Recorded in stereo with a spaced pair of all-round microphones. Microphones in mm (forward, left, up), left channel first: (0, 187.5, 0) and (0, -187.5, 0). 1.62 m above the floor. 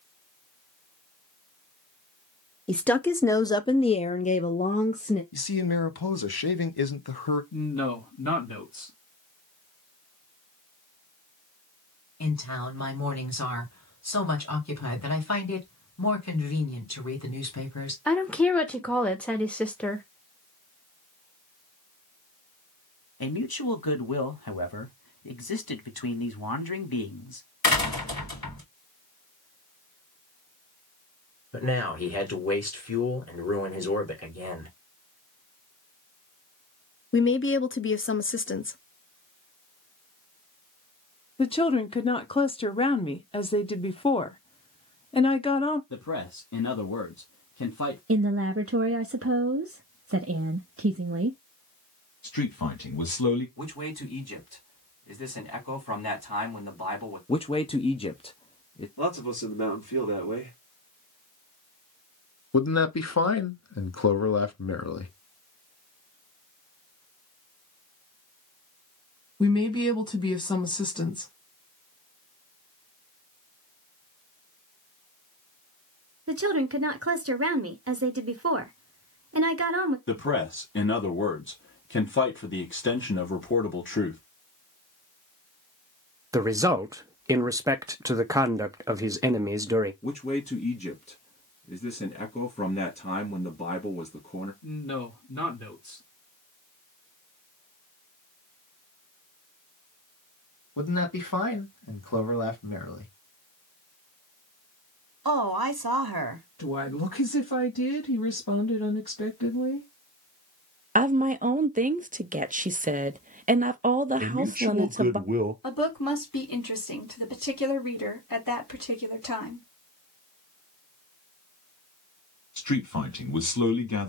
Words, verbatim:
He stuck his nose up in the air and gave a long sniff. You see, in Mariposa, shaving isn't the hurt... No, not notes. In town, my mornings are so much occupied that I find it more convenient to read the newspapers. I don't care what you call it, said his sister. A mutual goodwill, however, existed between these wandering beings. But now he had to waste fuel and ruin his orbit again. We may be able to be of some assistance. The children could not cluster round me as they did before, and I got on. The press, in other words, can fight... In the laboratory, I suppose, said Anne, teasingly. Street fighting was slowly... Which way to Egypt? Is this an echo from that time when the Bible was... Which way to Egypt? It... Lots of us in the mountain feel that way. Wouldn't that be fine? And Clover laughed merrily. We may be able to be of some assistance. The children could not cluster round me as they did before, and I got on with... The press, in other words, can fight for the extension of reportable truth. The result, in respect to the conduct of his enemies during... Which way to Egypt? Is this an echo from that time when the Bible was the corner? No, not notes. Wouldn't that be fine? And Clover laughed merrily. Oh, I saw her. Do I look as if I did? He responded unexpectedly. I've my own things to get, she said, and I've all the a house limits of goodwill. A book must be interesting to the particular reader at that particular time. Street fighting was slowly gathering.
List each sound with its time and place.
2.7 s a woman speaking: 5° left (ahead or behind), 0.8 m; by 5.2 s 20° left (ahead or behind), 0.7 m
5.3 s a man speaking: 75° left (ahead or behind), 0.8 m
7.5 s a man speaking: 60° left (ahead or behind), 2.0 m
12.2 s a woman speaking: 45° left (ahead or behind), 2 m
18.1 s a woman speaking: 5° left (ahead or behind), 1.1 m
23.2 s a man speaking: 70° left (ahead or behind), 1.2 m
27.6 s a door slam: 70° left (ahead or behind), 3 m
31.5 s a man speaking: 40° left (ahead or behind), 2 m
37.1 s a woman speaking: 35° left (ahead or behind), 0.6 m
41.4 s a woman speaking: 15° left (ahead or behind), 0.7 m
45.9 s a man speaking: 50° left (ahead or behind), 1.1 m
48.1 s a woman speaking: 40° right (ahead or behind), 0.6 m
52.2 s a man speaking: 65° left (ahead or behind), 1.2 m
53.6 s a man speaking: 75° left (ahead or behind), 3 m
57.3 s a man speaking: 15° left (ahead or behind), 0.5 m
59.0 s a man speaking: 70° left (ahead or behind), 2.5 m
62.5 s a man speaking: 45° left (ahead or behind), 0.8 m
69.4 s a woman speaking: 10° left (ahead or behind), 1.6 m
76.3 s a woman speaking: 40° right (ahead or behind), 1.0 m
80.1 s a man speaking: 30° left (ahead or behind), 1.3 m
86.3 s a man speaking: 10° right (ahead or behind), 0.6 m
90.0 s a man speaking: 15° left (ahead or behind), 2.0 m
94.6 s a man speaking: 50° left (ahead or behind), 2 m
100.8 s a man speaking: 55° left (ahead or behind), 1.7 m
105.2 s a woman speaking: 70° right (ahead or behind), 0.9 m
106.6 s a woman speaking: 75° left (ahead or behind), 2 m
111.0 s a woman speaking: 20° right (ahead or behind), 0.5 m
114.2 s a man speaking: 25° right (ahead or behind), 0.9 m
115.6 s a woman speaking: 60° left (ahead or behind), 2.5 m
122.6 s a man speaking: 50° left (ahead or behind), 1.3 m